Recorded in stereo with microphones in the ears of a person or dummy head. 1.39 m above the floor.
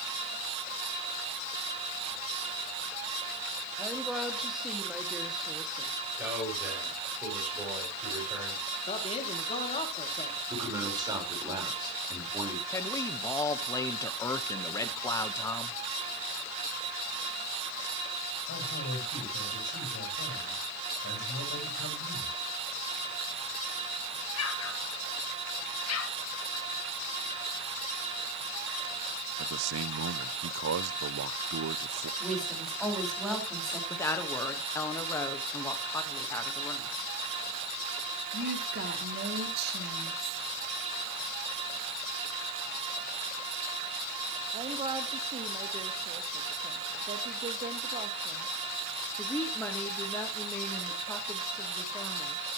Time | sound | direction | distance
3.8 | a woman speaking | centre (ahead or behind) | 2 m
6.2 | a man speaking | 10° right (ahead or behind) | 7 m
8.9 | a man speaking | 35° left (ahead or behind) | 2.5 m
10.5 | a man speaking | 20° right (ahead or behind) | 5 m
12.7 | a man speaking | 20° left (ahead or behind) | 1.2 m
18.5 | a man speaking | 60° left (ahead or behind) | 5.5 m
24.3 | an explosion | 75° left (ahead or behind) | 1.5 m
29.4 | a man speaking | 80° right | 0.6 m
32.2 | a woman speaking | 5° left (ahead or behind) | 5 m
33.9 | a woman speaking | 15° left (ahead or behind) | 1.6 m
38.3 | a woman speaking | 55° right (ahead or behind) | 3 m
44.5 | a woman speaking | 30° right (ahead or behind) | 1.5 m
49.2 | a woman speaking | 15° left (ahead or behind) | 1.6 m